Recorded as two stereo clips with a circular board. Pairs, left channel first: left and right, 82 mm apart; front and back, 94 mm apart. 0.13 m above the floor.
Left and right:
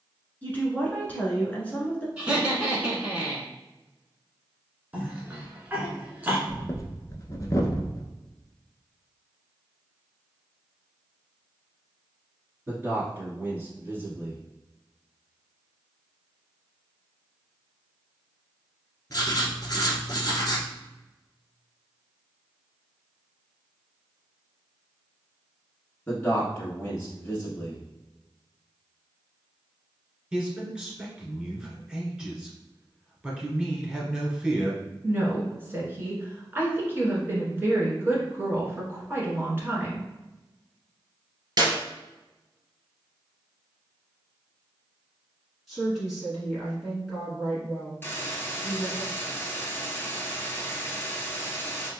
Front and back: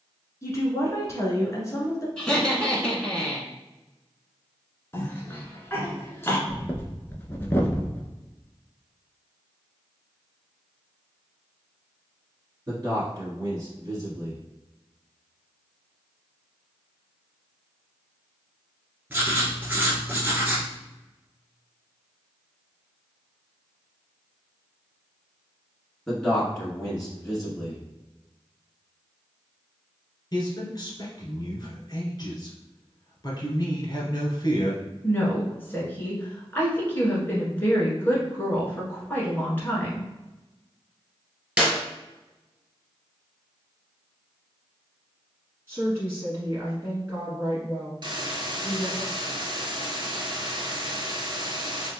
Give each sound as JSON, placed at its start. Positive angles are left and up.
{"t": 0.4, "sound": "a woman speaking", "azimuth_deg": 35, "distance_m": 1.2}
{"t": 2.2, "sound": "laughter", "azimuth_deg": -60, "distance_m": 1.0}
{"t": 4.9, "sound": "a cough", "azimuth_deg": -40, "distance_m": 1.2}
{"t": 6.5, "sound": "breathing", "azimuth_deg": 60, "distance_m": 0.5}
{"t": 12.7, "sound": "a man speaking", "azimuth_deg": -145, "distance_m": 1.9}
{"t": 19.1, "sound": "writing", "azimuth_deg": 115, "distance_m": 1.0}
{"t": 26.1, "sound": "a man speaking", "azimuth_deg": 75, "distance_m": 1.1}
{"t": 30.3, "sound": "a man speaking", "azimuth_deg": -15, "distance_m": 1.4}
{"t": 35.0, "sound": "a woman speaking", "azimuth_deg": -55, "distance_m": 1.2}
{"t": 41.6, "sound": "a clap", "azimuth_deg": -105, "distance_m": 2.0}
{"t": 45.7, "sound": "a woman speaking", "azimuth_deg": 180, "distance_m": 1.4}
{"t": 48.0, "sound": "a hiss", "azimuth_deg": 150, "distance_m": 0.8}